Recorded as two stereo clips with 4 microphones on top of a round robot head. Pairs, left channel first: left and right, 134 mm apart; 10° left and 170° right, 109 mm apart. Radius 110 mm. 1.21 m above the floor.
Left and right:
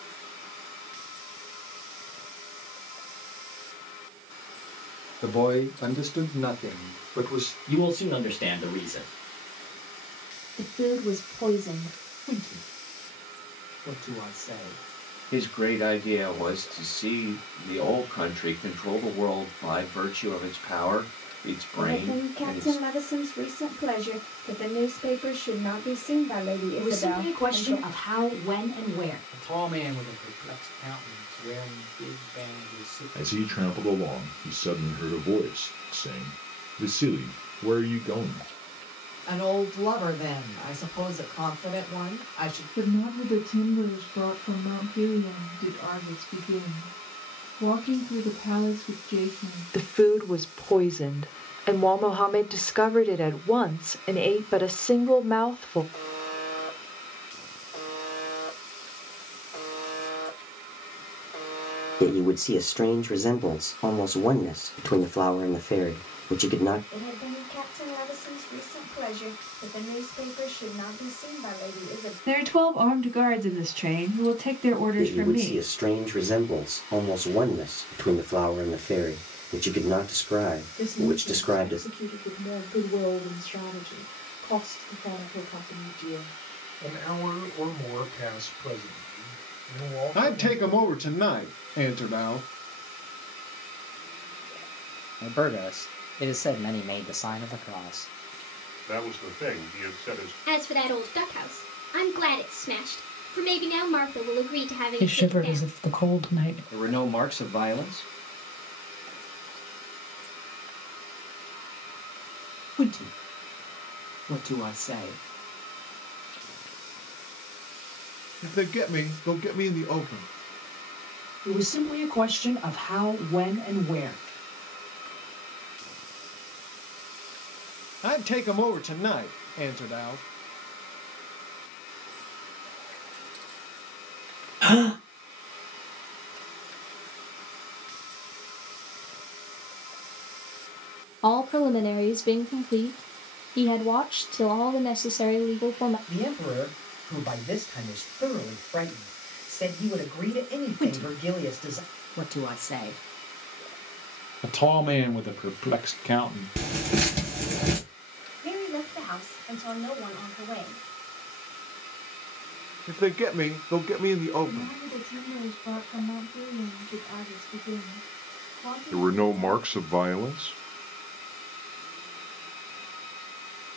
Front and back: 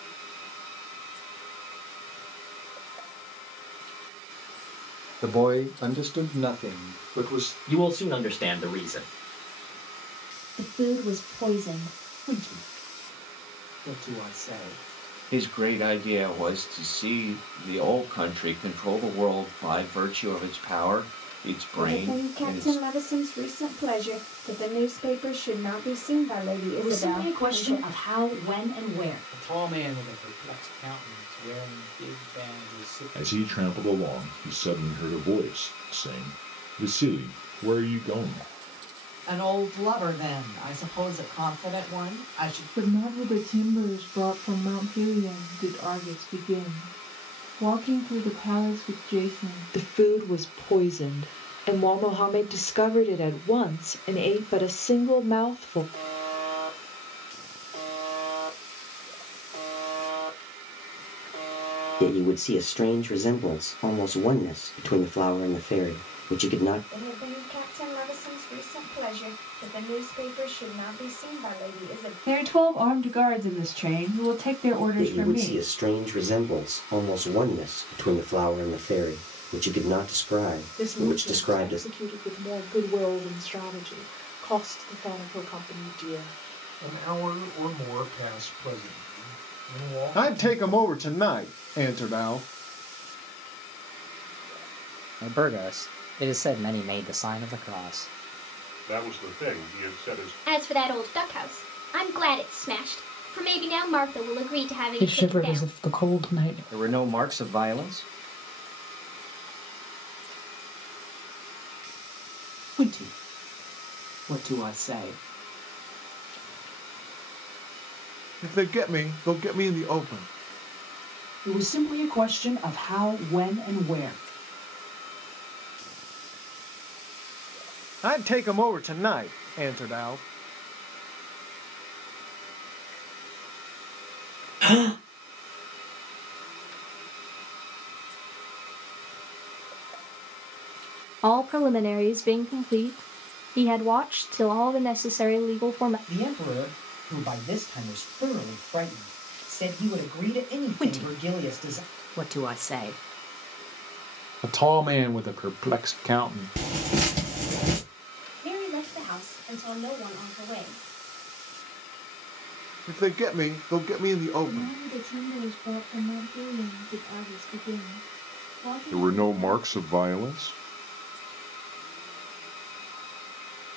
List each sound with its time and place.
5.2 s a man speaking: 130° left, 1.1 m; by 7.6 s 175° right, 1.7 m
7.7 s a man speaking: 90° left, 1.6 m
10.6 s a woman speaking: 160° left, 2 m
12.3 s a woman speaking: 165° left, 2.5 m
15.3 s a man speaking: 150° left, 1.3 m
21.8 s a woman speaking: 150° left, 2.5 m
26.8 s a woman speaking: 165° right, 3 m
29.3 s a man speaking: 175° right, 3 m
33.1 s a man speaking: 165° right, 0.6 m
39.3 s a woman speaking: 150° left, 2.5 m
42.8 s a woman speaking: 145° left, 1.5 m
49.7 s a woman speaking: 10° left, 0.7 m
55.9 s a buzzer: 175° left, 3 m
62.0 s a man speaking: 25° left, 0.7 m
66.9 s a woman speaking: 160° left, 3 m
72.3 s a woman speaking: 130° right, 0.8 m
75.0 s a man speaking: 165° right, 2.5 m
80.8 s a woman speaking: 105° left, 1.8 m
86.8 s a man speaking: 165° left, 3.5 m
90.2 s a man speaking: 70° left, 0.8 m
95.2 s a man speaking: 145° left, 0.6 m
98.9 s a man speaking: 175° left, 2.5 m
100.5 s a woman speaking: 115° left, 1.9 m
105.0 s a woman speaking: 60° left, 1.0 m
106.7 s a man speaking: 135° left, 1.2 m
112.8 s a woman speaking: 145° left, 1.7 m
118.4 s a man speaking: 125° left, 0.6 m
121.5 s a woman speaking: 170° left, 2.5 m
128.0 s a man speaking: 120° left, 0.6 m
134.6 s a gasp: 155° right, 1.2 m
141.2 s a woman speaking: 125° left, 0.7 m
146.1 s a man speaking: 170° left, 3.5 m
150.8 s a woman speaking: 105° left, 0.8 m
154.4 s a man speaking: 135° left, 0.8 m
156.6 s tearing paper: 140° right, 1.0 m
158.4 s a woman speaking: 165° left, 3.5 m
162.9 s a man speaking: 145° right, 0.6 m
164.4 s a woman speaking: 170° left, 3.5 m
168.9 s a man speaking: 165° right, 0.6 m